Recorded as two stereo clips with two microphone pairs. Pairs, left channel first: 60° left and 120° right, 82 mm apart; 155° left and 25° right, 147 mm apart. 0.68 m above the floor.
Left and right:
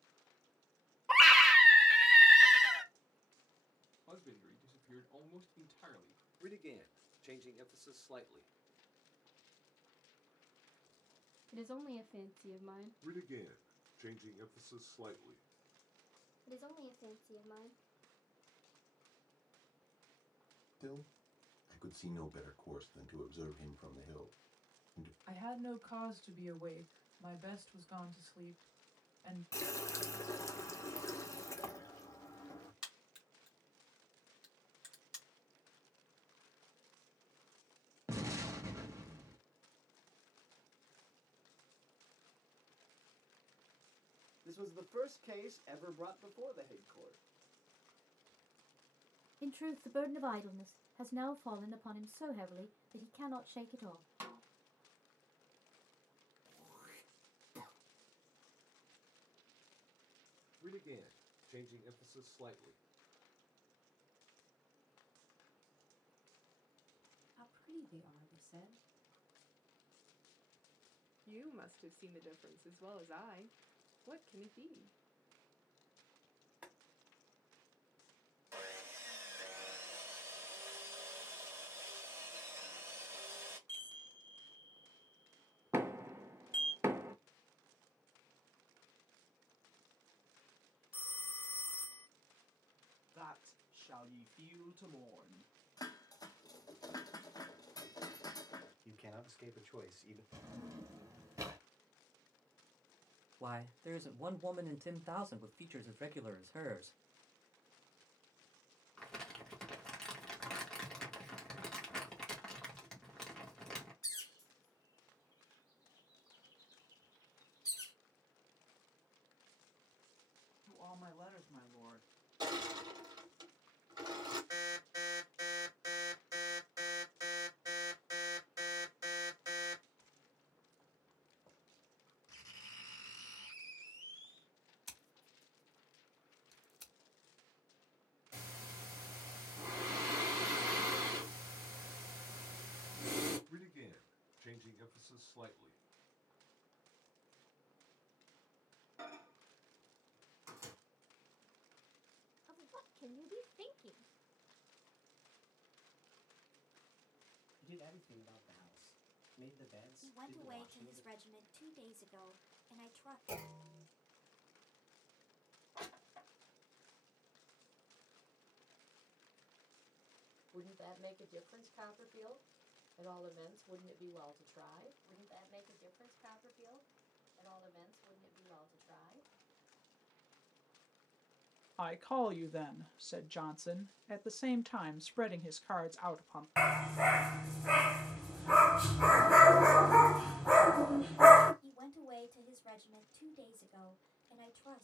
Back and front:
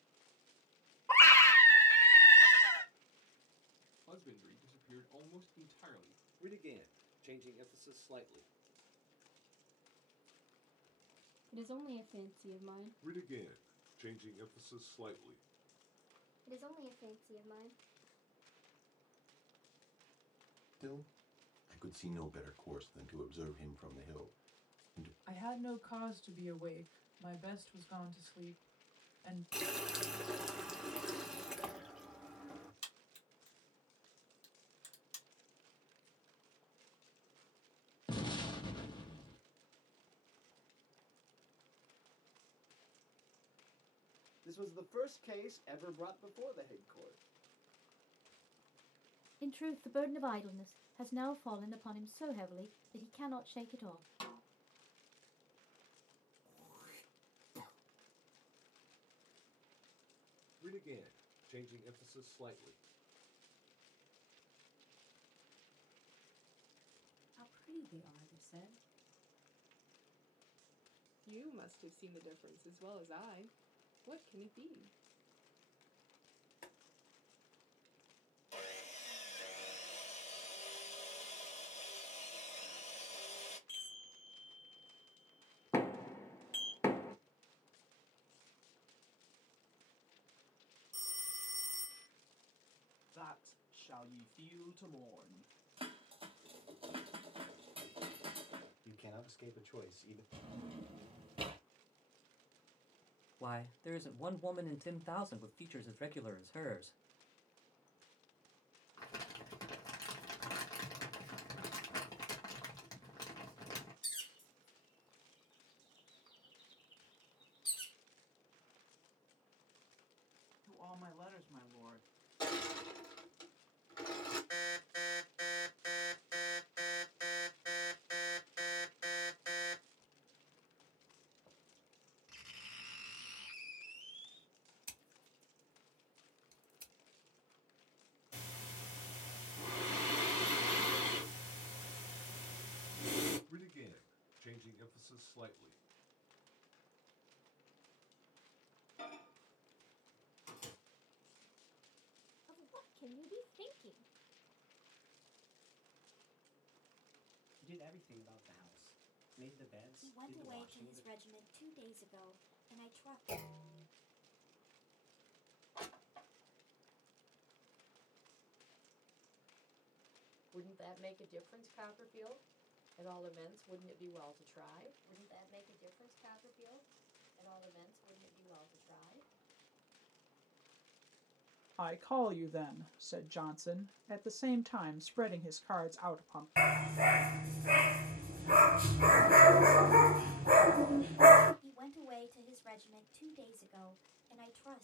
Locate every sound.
1.1 s a scream: 155° left, 0.6 m
4.1 s a man speaking: 130° left, 1.1 m
6.4 s a man speaking: 30° right, 0.8 m
11.5 s a woman speaking: 45° right, 0.7 m
13.0 s a man speaking: 95° right, 0.9 m
16.5 s a woman speaking: 40° left, 0.9 m
20.8 s a man speaking: 60° left, 1.1 m
25.3 s a woman speaking: 145° right, 1.9 m
29.5 s a running tap: 60° left, 0.5 m
32.8 s a crack: 160° left, 1.5 m
38.1 s an explosion: 160° right, 0.7 m
44.5 s a man speaking: 145° right, 1.0 m
49.4 s a woman speaking: 135° right, 0.7 m
54.2 s a snare drum: 170° right, 1.0 m
56.5 s throat clearing: 170° right, 1.2 m
60.6 s a man speaking: 90° right, 0.8 m
67.4 s a woman speaking: 130° right, 1.9 m
71.3 s a woman speaking: 60° right, 0.8 m
76.6 s boiling: 165° left, 0.9 m
78.5 s sawing: 175° right, 0.8 m
83.7 s a chime: 145° right, 1.7 m
85.7 s knocking: 150° right, 0.6 m
90.9 s a phone ringing: straight ahead, 0.5 m
93.1 s a woman speaking: 145° right, 0.8 m
95.8 s dishes clattering: 25° left, 0.5 m
98.8 s a man speaking: 155° left, 1.1 m
100.3 s a drawer: 75° right, 0.8 m
103.4 s a man speaking: 145° right, 0.7 m
109.0 s crumpling: 135° left, 1.2 m
114.0 s a bird: 100° left, 1.0 m
120.7 s a woman speaking: 70° left, 1.5 m
122.4 s crushing: 145° right, 1.5 m
124.5 s an alarm: 140° right, 2 m
130.0 s writing: 60° left, 1.3 m
134.9 s scissors: 25° right, 0.7 m
138.3 s breathing: 175° right, 2.0 m
143.5 s a man speaking: 175° left, 1.9 m
149.0 s a microwave: 175° right, 0.8 m
152.5 s a woman speaking: 165° left, 0.6 m
157.6 s a man speaking: 55° left, 1.3 m
160.0 s a woman speaking: 145° left, 1.1 m
163.3 s a clunk: 175° right, 1.8 m
165.8 s crushing: 150° right, 1.5 m
170.5 s a woman speaking: 120° right, 1.2 m
175.1 s a woman speaking: 175° left, 2 m
181.8 s a woman speaking: 10° right, 0.6 m
186.6 s a dog barking: 30° right, 1.0 m
191.6 s a woman speaking: 70° left, 1.3 m